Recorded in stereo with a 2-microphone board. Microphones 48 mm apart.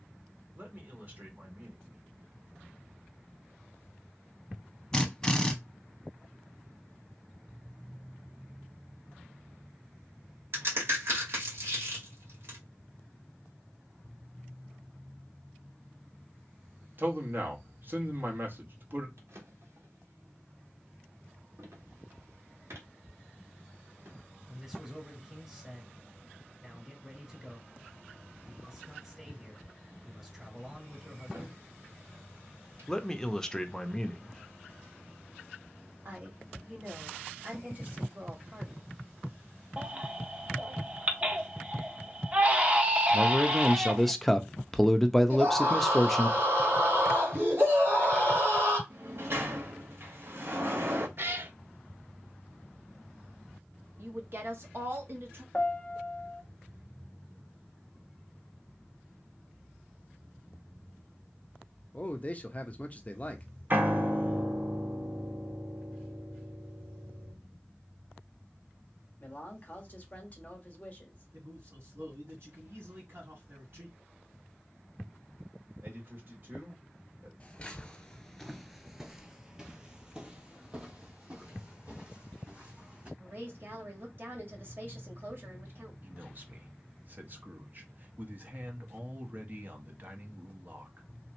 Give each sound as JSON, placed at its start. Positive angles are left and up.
{"t": 0.6, "sound": "a man speaking", "side_deg": -40, "distance_m": 1.8}
{"t": 4.9, "sound": "a drill", "side_deg": 15, "distance_m": 0.8}
{"t": 10.5, "sound": "a crack", "side_deg": -65, "distance_m": 1.9}
{"t": 17.0, "sound": "a man speaking", "side_deg": -50, "distance_m": 1.1}
{"t": 19.2, "sound": "a drawer", "side_deg": -80, "distance_m": 1.3}
{"t": 24.5, "sound": "a man speaking", "side_deg": -5, "distance_m": 1.4}
{"t": 31.3, "sound": "a cupboard door", "side_deg": -80, "distance_m": 1.9}
{"t": 32.9, "sound": "a man speaking", "side_deg": 10, "distance_m": 0.6}
{"t": 36.0, "sound": "a woman speaking", "side_deg": -35, "distance_m": 1.6}
{"t": 39.8, "sound": "a baby crying", "side_deg": -30, "distance_m": 0.7}
{"t": 43.1, "sound": "a man speaking", "side_deg": 5, "distance_m": 0.5}
{"t": 45.3, "sound": "a scream", "side_deg": -60, "distance_m": 1.9}
{"t": 48.9, "sound": "a sliding door", "side_deg": -55, "distance_m": 0.9}
{"t": 51.2, "sound": "a cat meowing", "side_deg": -55, "distance_m": 0.6}
{"t": 54.0, "sound": "a woman speaking", "side_deg": -55, "distance_m": 1.2}
{"t": 55.5, "sound": "a piano", "side_deg": 25, "distance_m": 0.6}
{"t": 61.9, "sound": "a man speaking", "side_deg": 30, "distance_m": 0.6}
{"t": 63.7, "sound": "a piano", "side_deg": -45, "distance_m": 0.8}
{"t": 69.2, "sound": "a man speaking", "side_deg": 35, "distance_m": 1.2}
{"t": 71.3, "sound": "a man speaking", "side_deg": -70, "distance_m": 2.0}
{"t": 75.8, "sound": "a man speaking", "side_deg": -50, "distance_m": 2.0}
{"t": 77.4, "sound": "footsteps", "side_deg": 25, "distance_m": 0.9}
{"t": 83.2, "sound": "a woman speaking", "side_deg": -50, "distance_m": 1.5}
{"t": 86.0, "sound": "a man speaking", "side_deg": -40, "distance_m": 0.9}